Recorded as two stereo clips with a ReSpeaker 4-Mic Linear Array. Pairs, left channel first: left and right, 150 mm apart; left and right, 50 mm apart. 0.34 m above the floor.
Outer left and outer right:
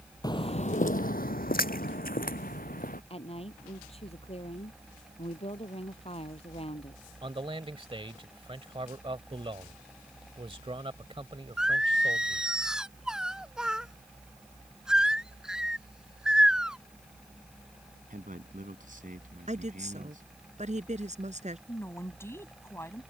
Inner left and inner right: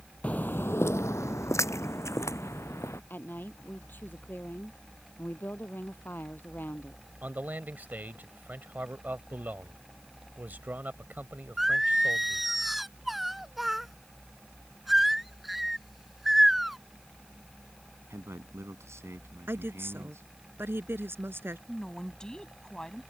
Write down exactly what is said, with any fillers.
At night, we choose a clearing, and we build a ring of fires around it. On the landing stage at the French harbor of Boulogne was drawn up a company of French soldiers. I brought little to save. I did so, but he bit his mustache. No, indeed. Quite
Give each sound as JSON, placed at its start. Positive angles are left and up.
{"t": 0.2, "sound": "footsteps", "side_deg": 25}
{"t": 3.1, "sound": "a woman speaking", "side_deg": 40}
{"t": 7.2, "sound": "a man speaking", "side_deg": -35}
{"t": 11.6, "sound": "singing", "side_deg": -5}
{"t": 18.1, "sound": "a man speaking", "side_deg": -65}
{"t": 19.5, "sound": "a woman speaking", "side_deg": -50}
{"t": 21.7, "sound": "a woman speaking", "side_deg": 15}